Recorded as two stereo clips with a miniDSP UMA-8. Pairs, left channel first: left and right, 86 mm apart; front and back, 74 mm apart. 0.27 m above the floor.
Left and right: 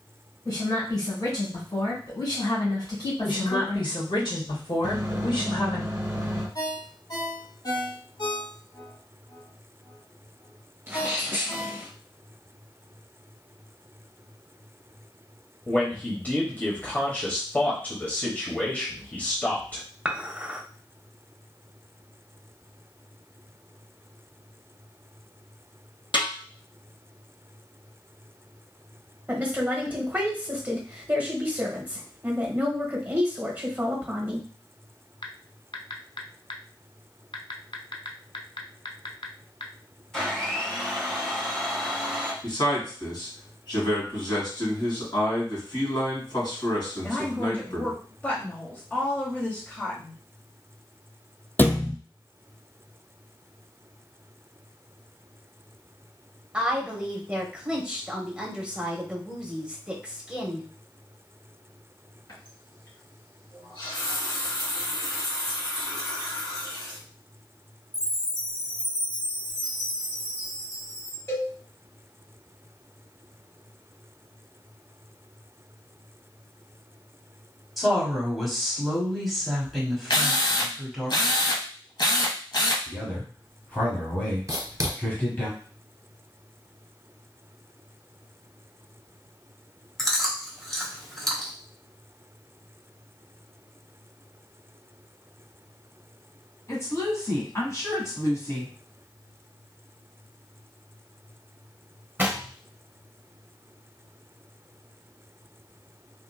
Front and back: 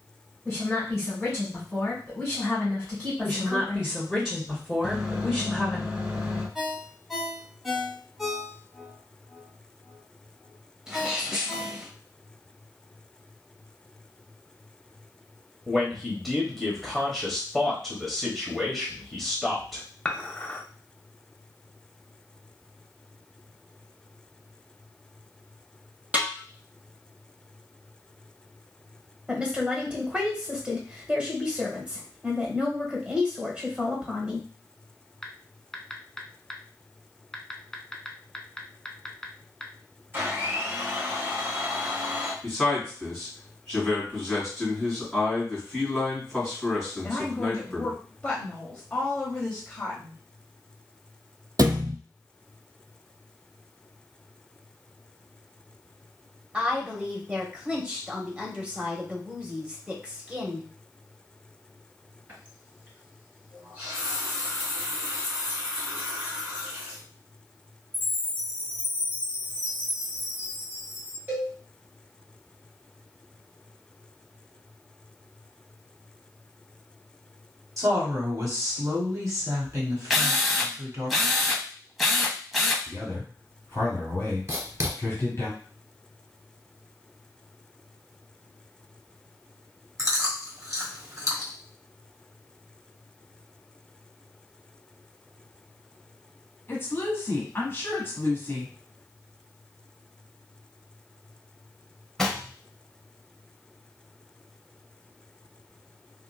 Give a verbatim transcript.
We shall not be so rich as before, but we shall have enough to keep us We shall comfort. not be so rich as before, but we shall have enough. When he did give conscious thought to the situation, he stopped. But Mister Luddington quite insisted there should be servants, and that no work of any sort should fall upon me. Besides this, Javert possessed in his eye the feline phosphorescence and of Nightbird. I'm going to work buttonholes all over this cotton. I believe they're clinched on the underside of the Woozie's thick skin. Sorrow was slowly sapping the front of her door. The other, farther away, drifted down. It's Lucy. I'm sure it's Lucy.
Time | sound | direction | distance
0.5 | a woman speaking | 85° left | 1.9 m
3.2 | a woman speaking | 95° left | 2.5 m
4.8 | a microwave | 115° right | 1.4 m
6.5 | a ringtone | 95° left | 0.8 m
10.9 | a sneeze | 110° right | 1.5 m
15.7 | a man speaking | 85° left | 1.1 m
20.1 | dishes clattering | 35° right | 0.7 m
26.1 | a snare drum | 110° left | 1.7 m
29.3 | a woman speaking | 125° right | 1.1 m
35.2 | typing on a keyboard | 85° left | 0.6 m
40.1 | a blender | 160° left | 1.4 m
42.4 | a man speaking | 90° left | 2.5 m
47.0 | a woman speaking | 50° left | 1.0 m
51.6 | a thud | 155° left | 0.5 m
56.5 | a woman speaking | 145° right | 0.9 m
62.3 | a running tap | 120° left | 2 m
67.9 | a chime | 120° left | 2 m
71.3 | a cowbell | 130° left | 2 m
77.8 | a woman speaking | straight behind | 1.4 m
80.1 | a drill | 90° left | 0.8 m
82.9 | a man speaking | 30° left | 1.5 m
84.5 | writing | 140° right | 1.2 m
90.0 | chewing | 175° left | 1.6 m
96.7 | a woman speaking | 50° left | 1.5 m
102.2 | knocking | 75° right | 1.0 m